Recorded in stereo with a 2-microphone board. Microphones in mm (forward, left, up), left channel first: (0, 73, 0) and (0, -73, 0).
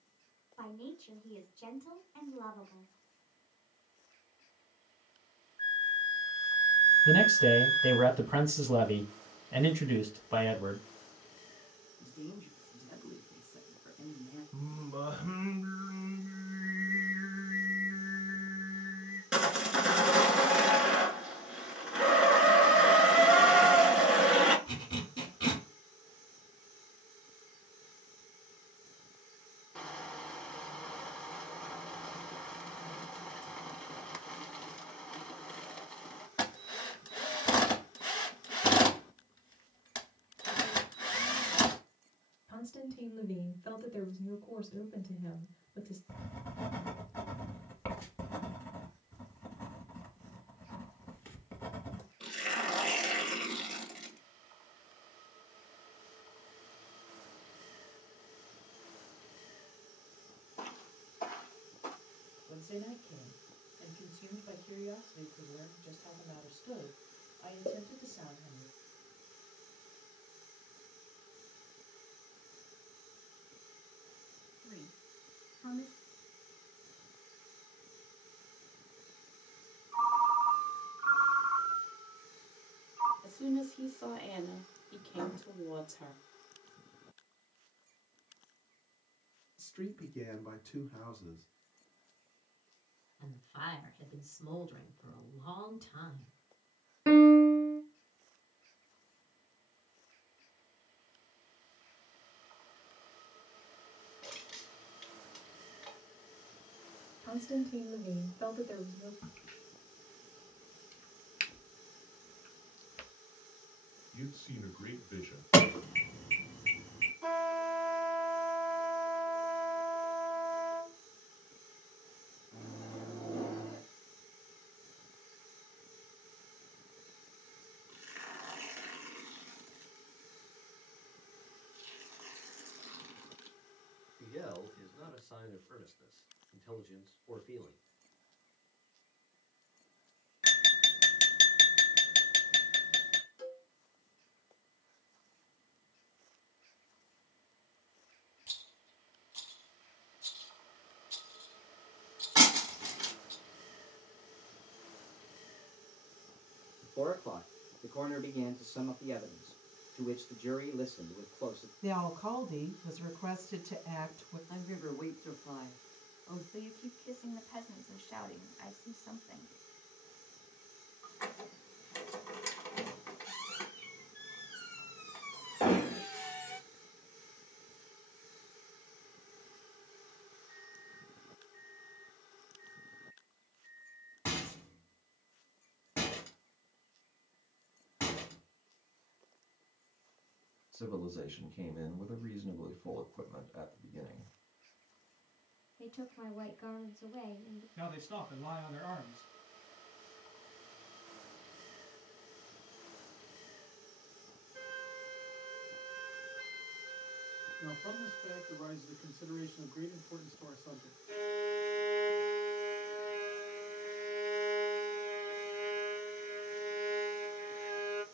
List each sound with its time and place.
0.6 s a woman speaking: 30° left (ahead or behind), 1.6 m
5.6 s a flute: 40° left (ahead or behind), 1.4 m
7.0 s a man speaking: 20° right (ahead or behind), 1.1 m
12.0 s a woman speaking: 15° left (ahead or behind), 1.4 m
14.5 s singing: 20° right (ahead or behind), 1.5 m
19.3 s sawing: 5° right (ahead or behind), 0.9 m
24.7 s a zipper: 35° left (ahead or behind), 1.4 m
29.8 s crushing: 5° left (ahead or behind), 0.5 m
36.4 s a drill: 30° left (ahead or behind), 0.8 m
42.5 s a woman speaking: 35° left (ahead or behind), 1.8 m
46.1 s writing: 20° left (ahead or behind), 0.9 m
52.2 s tearing paper: 5° left (ahead or behind), 1.2 m
60.6 s footsteps: 55° left (ahead or behind), 0.6 m
62.5 s a woman speaking: 35° left (ahead or behind), 1.7 m
67.7 s a pop: 55° left (ahead or behind), 1.1 m
74.6 s a woman speaking: 35° left (ahead or behind), 2 m
79.9 s a ringtone: 25° right (ahead or behind), 1.2 m
83.2 s a woman speaking: 5° right (ahead or behind), 1.7 m
85.1 s writing: 5° left (ahead or behind), 1.2 m
89.6 s a man speaking: 15° left (ahead or behind), 1.9 m
93.2 s a woman speaking: 25° left (ahead or behind), 2 m
97.1 s a piano: 25° right (ahead or behind), 0.6 m
104.2 s crushing: centre (ahead or behind), 1.4 m
107.2 s a woman speaking: 25° left (ahead or behind), 1.6 m
109.2 s a crack: 70° left (ahead or behind), 0.5 m
114.1 s a man speaking: 35° left (ahead or behind), 2 m
115.5 s an alarm: 20° left (ahead or behind), 1.0 m
117.2 s a trumpet: 5° right (ahead or behind), 0.7 m
122.5 s a microwave: 30° left (ahead or behind), 1.4 m
127.9 s tearing paper: 15° right (ahead or behind), 0.7 m
134.2 s a man speaking: centre (ahead or behind), 1.1 m
140.4 s tapping: 65° left (ahead or behind), 0.5 m
143.4 s a cowbell: 30° left (ahead or behind), 1.0 m
148.5 s a rattle: 20° right (ahead or behind), 0.9 m
152.3 s breaking glass: 25° right (ahead or behind), 0.9 m
156.8 s a man speaking: 25° left (ahead or behind), 1.4 m
161.8 s a woman speaking: 20° right (ahead or behind), 1.1 m
164.5 s a man speaking: 20° left (ahead or behind), 1.0 m
166.5 s a woman speaking: centre (ahead or behind), 1.0 m
171.0 s a squeak: 20° left (ahead or behind), 0.6 m
175.6 s hammering: 40° left (ahead or behind), 1.5 m
180.5 s a microwave: 30° left (ahead or behind), 1.5 m
184.2 s a rattle: 15° left (ahead or behind), 1.4 m
190.7 s a man speaking: 10° right (ahead or behind), 1.8 m
195.8 s a woman speaking: 20° left (ahead or behind), 1.2 m
197.8 s a man speaking: 10° right (ahead or behind), 1.5 m
204.5 s a flute: centre (ahead or behind), 2.0 m
207.6 s a man speaking: 35° left (ahead or behind), 1.1 m
211.1 s a violin: 75° left (ahead or behind), 0.6 m